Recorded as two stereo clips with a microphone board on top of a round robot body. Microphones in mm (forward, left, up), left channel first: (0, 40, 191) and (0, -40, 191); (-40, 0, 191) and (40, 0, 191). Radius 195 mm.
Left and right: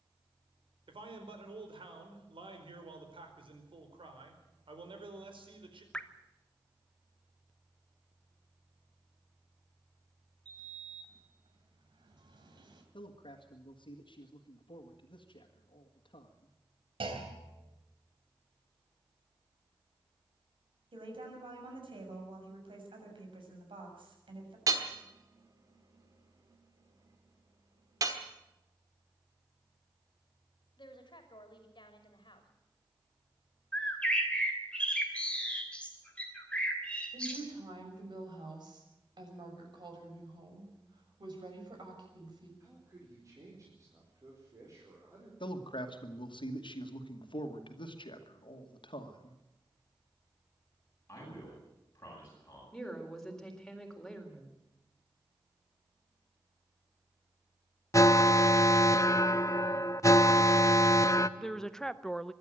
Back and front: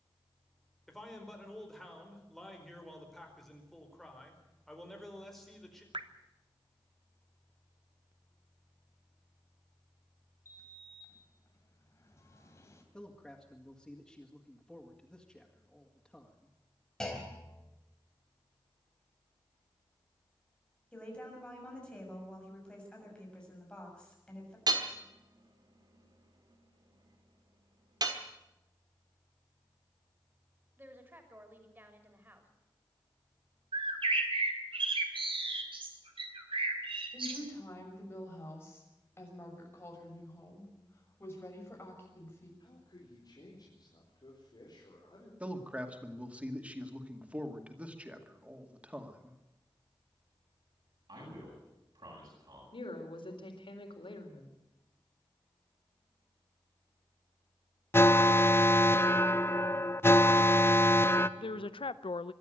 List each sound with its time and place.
0.9 s a man speaking: 90° right, 4.5 m
5.9 s dripping: 15° left, 1.2 m
10.4 s a sliding door: 120° right, 2.5 m
12.9 s a man speaking: 95° left, 2 m
17.0 s a clunk: 95° right, 3.5 m
20.9 s a woman speaking: 100° right, 6.5 m
24.7 s hammering: 40° right, 1.2 m
30.8 s a woman speaking: 65° left, 3.5 m
33.7 s a bird: 15° left, 2.5 m
37.1 s a woman speaking: 120° right, 6.5 m
42.6 s a man speaking: 140° right, 5 m
45.4 s a man speaking: 75° left, 2.5 m
51.1 s a man speaking: 25° left, 9.5 m
52.7 s a woman speaking: 175° left, 4 m
57.9 s an alarm: 130° left, 0.9 m
61.4 s a woman speaking: 175° left, 0.7 m